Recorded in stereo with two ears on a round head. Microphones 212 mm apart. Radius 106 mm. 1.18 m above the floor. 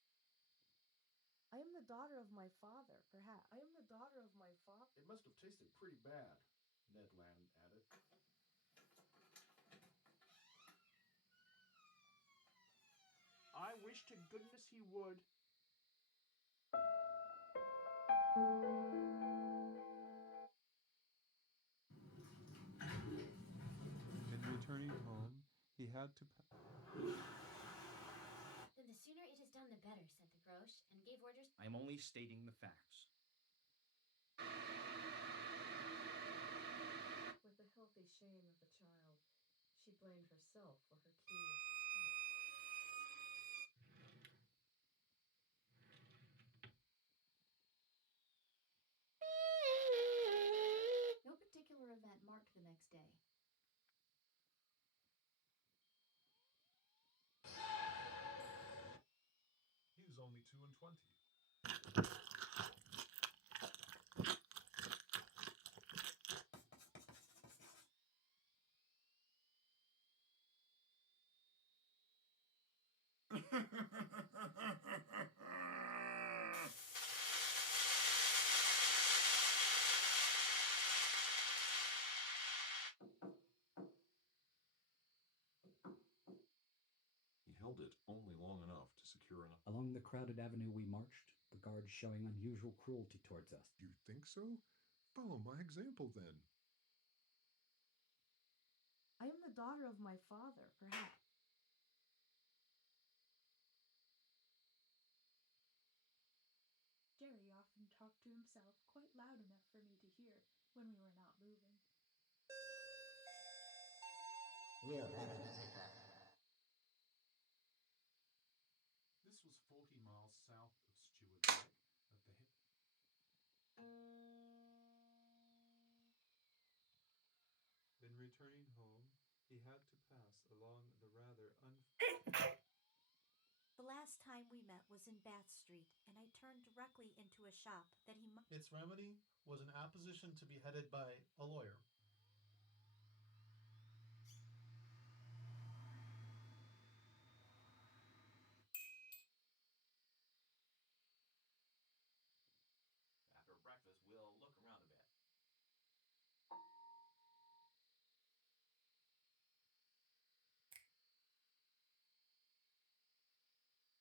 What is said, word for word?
I am the daughter of my father, perhaps. I am the daughter of my father. It must have tasted pretty bad, Ned Land added. I wish to goodness he would. In returning home, he had to... Then the sooner it is done, the better, said the Grosch, and gave orders... I am only stating the facts. With the healthy shame of the child, she blamed herself for her keenness of sight. No particular event marked the next day. He's only two and twenty. He held it only long enough to secure enough. Along the crowded avenue we marched, the guards showing unusual cruelty towards us. You think so? Follow my example, then. I am the daughter of my father, perhaps. Jerry often talked to himself quite loud enough for me to hear when we were not moving. You have a visitor. This was forty miles south of Stewart Lake at the hip. In returning home, he had to pass along the rather un... The last time we met was in Bath Street, and I turned directly into a shop that he... Mu- its remedy was an opposition to be headed by a lawyer. After breakfast, we'll look around a bit.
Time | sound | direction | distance
1.5 | a woman speaking | 15° right (ahead or behind) | 0.7 m
3.5 | a woman speaking | 5° right (ahead or behind) | 2.0 m
5.0 | a man speaking | 20° left (ahead or behind) | 3.5 m
7.9 | a squeak | 5° left (ahead or behind) | 2.5 m
13.5 | a woman speaking | 5° left (ahead or behind) | 1.3 m
16.7 | a piano | 45° left (ahead or behind) | 0.6 m
21.9 | a sliding door | 65° left (ahead or behind) | 2.5 m
24.3 | a man speaking | 20° right (ahead or behind) | 0.6 m
26.5 | a toilet flushing | 15° left (ahead or behind) | 3 m
28.8 | a woman speaking | 45° left (ahead or behind) | 5 m
31.6 | a man speaking | 50° right (ahead or behind) | 0.8 m
34.4 | boiling | 45° right (ahead or behind) | 1.2 m
37.4 | a woman speaking | 10° left (ahead or behind) | 2.5 m
41.3 | a violin | 40° right (ahead or behind) | 0.6 m
43.8 | a drawer | 45° right (ahead or behind) | 1.0 m
49.2 | singing | 35° right (ahead or behind) | 0.7 m
51.2 | a woman speaking | 40° left (ahead or behind) | 3 m
57.4 | a shout | 65° left (ahead or behind) | 1.9 m
60.0 | a man speaking | 35° left (ahead or behind) | 5.5 m
61.6 | chewing | 60° right (ahead or behind) | 0.5 m
66.5 | writing | 55° left (ahead or behind) | 3 m
73.3 | laughter | 80° right | 1.1 m
76.5 | keys jangling | 45° left (ahead or behind) | 3.5 m
83.0 | knocking | 55° left (ahead or behind) | 3 m
87.5 | a man speaking | 65° left (ahead or behind) | 1.8 m
89.7 | a man speaking | 35° left (ahead or behind) | 0.6 m
93.8 | a man speaking | 40° right (ahead or behind) | 0.7 m
99.2 | a woman speaking | 80° left | 0.9 m
100.9 | a clap | 25° left (ahead or behind) | 3 m
107.2 | a woman speaking | 5° right (ahead or behind) | 1.4 m
112.5 | a doorbell | 15° right (ahead or behind) | 0.8 m
119.2 | a man speaking | 50° left (ahead or behind) | 4 m
121.4 | a clap | 45° right (ahead or behind) | 1.0 m
123.8 | a guitar | 40° left (ahead or behind) | 2 m
128.0 | a man speaking | 25° left (ahead or behind) | 3 m
132.0 | a sneeze | 50° right (ahead or behind) | 0.7 m
133.8 | a woman speaking | 10° left (ahead or behind) | 1.1 m
138.5 | a man speaking | 25° right (ahead or behind) | 1.6 m
142.0 | a bird | 35° left (ahead or behind) | 1.3 m
148.7 | a chime | 20° left (ahead or behind) | 1.9 m
153.3 | a man speaking | 30° left (ahead or behind) | 5 m
156.5 | a piano | 30° left (ahead or behind) | 2.5 m
160.7 | a finger snap | 25° right (ahead or behind) | 0.8 m